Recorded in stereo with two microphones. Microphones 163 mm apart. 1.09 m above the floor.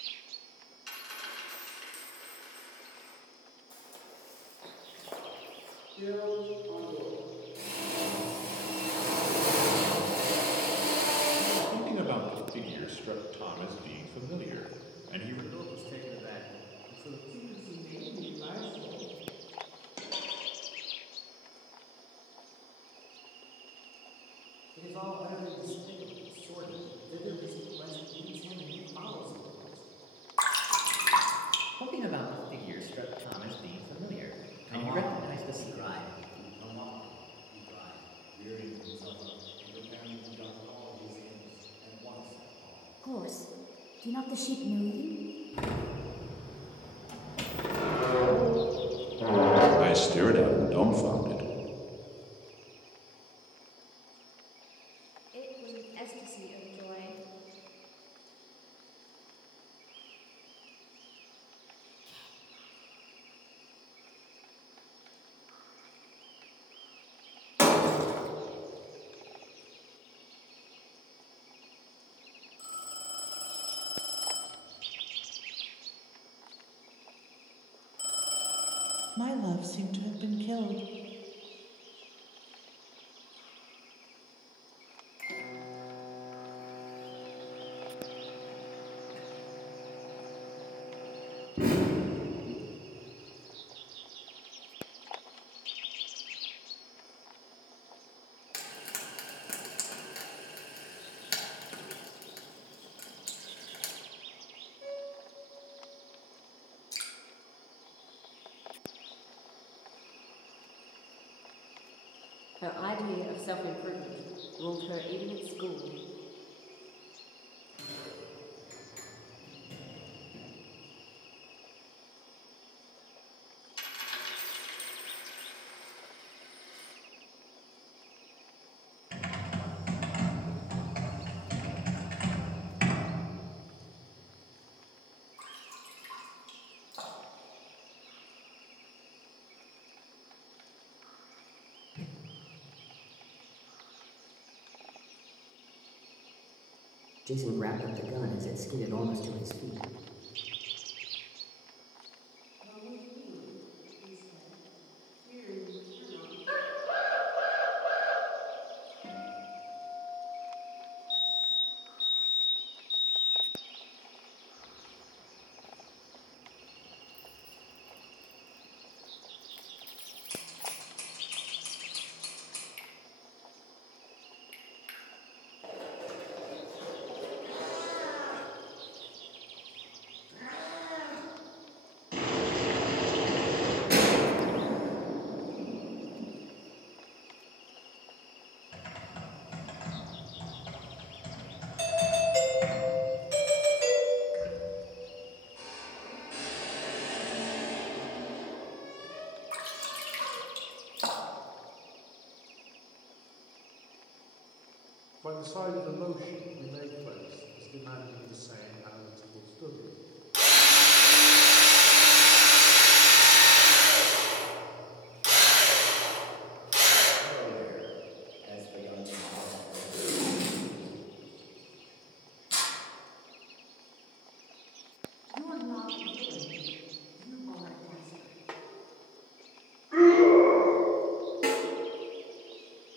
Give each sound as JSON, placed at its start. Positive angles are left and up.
{"t": 0.9, "sound": "a dropped coin", "side_deg": 0, "distance_m": 2.0}
{"t": 3.7, "sound": "footsteps", "side_deg": 30, "distance_m": 1.6}
{"t": 6.0, "sound": "a drill", "side_deg": -80, "distance_m": 1.2}
{"t": 11.7, "sound": "a man speaking", "side_deg": -50, "distance_m": 0.7}
{"t": 15.5, "sound": "a man speaking", "side_deg": -20, "distance_m": 0.8}
{"t": 17.3, "sound": "a woman speaking", "side_deg": -20, "distance_m": 1.8}
{"t": 20.0, "sound": "a dropped coin", "side_deg": -25, "distance_m": 1.0}
{"t": 24.8, "sound": "a man speaking", "side_deg": -30, "distance_m": 1.5}
{"t": 30.4, "sound": "dripping", "side_deg": 25, "distance_m": 0.7}
{"t": 31.8, "sound": "a man speaking", "side_deg": -60, "distance_m": 0.6}
{"t": 34.7, "sound": "a man speaking", "side_deg": 80, "distance_m": 1.2}
{"t": 36.5, "sound": "a man speaking", "side_deg": -65, "distance_m": 1.4}
{"t": 43.0, "sound": "a woman speaking", "side_deg": 20, "distance_m": 0.5}
{"t": 45.5, "sound": "a door slam", "side_deg": 50, "distance_m": 1.1}
{"t": 49.8, "sound": "a man speaking", "side_deg": 0, "distance_m": 0.8}
{"t": 55.3, "sound": "a woman speaking", "side_deg": 50, "distance_m": 0.7}
{"t": 62.1, "sound": "whispering", "side_deg": 0, "distance_m": 0.6}
{"t": 67.6, "sound": "breaking glass", "side_deg": -15, "distance_m": 0.7}
{"t": 72.6, "sound": "a phone ringing", "side_deg": 55, "distance_m": 1.1}
{"t": 79.2, "sound": "a woman speaking", "side_deg": -40, "distance_m": 0.5}
{"t": 85.2, "sound": "a microwave", "side_deg": 60, "distance_m": 0.5}
{"t": 91.6, "sound": "an explosion", "side_deg": -65, "distance_m": 1.0}
{"t": 98.5, "sound": "frying", "side_deg": 70, "distance_m": 1.0}
{"t": 104.8, "sound": "a piano", "side_deg": -75, "distance_m": 2.0}
{"t": 106.9, "sound": "dripping", "side_deg": 20, "distance_m": 0.8}
{"t": 112.6, "sound": "a woman speaking", "side_deg": 30, "distance_m": 0.7}
{"t": 117.7, "sound": "a bell", "side_deg": 45, "distance_m": 1.7}
{"t": 123.8, "sound": "a dropped coin", "side_deg": 30, "distance_m": 1.1}
{"t": 129.1, "sound": "typing on a keyboard", "side_deg": -60, "distance_m": 0.7}
{"t": 135.4, "sound": "dripping", "side_deg": 35, "distance_m": 1.5}
{"t": 141.9, "sound": "a whoosh", "side_deg": 65, "distance_m": 0.5}
{"t": 147.3, "sound": "a man speaking", "side_deg": -20, "distance_m": 0.8}
{"t": 152.6, "sound": "a woman speaking", "side_deg": -60, "distance_m": 2.0}
{"t": 156.5, "sound": "a scream", "side_deg": 45, "distance_m": 2.0}
{"t": 159.0, "sound": "a guitar", "side_deg": -45, "distance_m": 2.0}
{"t": 161.1, "sound": "a fire alarm", "side_deg": 20, "distance_m": 1.2}
{"t": 164.6, "sound": "keys jangling", "side_deg": -10, "distance_m": 0.7}
{"t": 170.3, "sound": "scissors", "side_deg": 25, "distance_m": 2.0}
{"t": 172.8, "sound": "cutlery clinking", "side_deg": -50, "distance_m": 1.0}
{"t": 175.6, "sound": "running footsteps", "side_deg": 10, "distance_m": 2.5}
{"t": 177.4, "sound": "a cat meowing", "side_deg": -65, "distance_m": 1.3}
{"t": 182.1, "sound": "boiling", "side_deg": -65, "distance_m": 1.6}
{"t": 183.9, "sound": "a gunshot", "side_deg": -75, "distance_m": 0.7}
{"t": 188.7, "sound": "typing on a keyboard", "side_deg": 35, "distance_m": 1.1}
{"t": 191.8, "sound": "a doorbell", "side_deg": -15, "distance_m": 2.0}
{"t": 194.3, "sound": "a squeak", "side_deg": 15, "distance_m": 1.3}
{"t": 199.5, "sound": "dripping", "side_deg": -65, "distance_m": 1.0}
{"t": 205.2, "sound": "a man speaking", "side_deg": -25, "distance_m": 0.8}
{"t": 210.3, "sound": "a drill", "side_deg": -50, "distance_m": 1.3}
{"t": 217.2, "sound": "a man speaking", "side_deg": -60, "distance_m": 1.3}
{"t": 219.1, "sound": "tape being pulled", "side_deg": 30, "distance_m": 2.0}
{"t": 225.3, "sound": "a woman speaking", "side_deg": 5, "distance_m": 1.8}
{"t": 228.5, "sound": "a snare drum", "side_deg": -5, "distance_m": 0.6}
{"t": 229.9, "sound": "a scream", "side_deg": 20, "distance_m": 2.0}
{"t": 231.4, "sound": "a snare drum", "side_deg": -70, "distance_m": 1.4}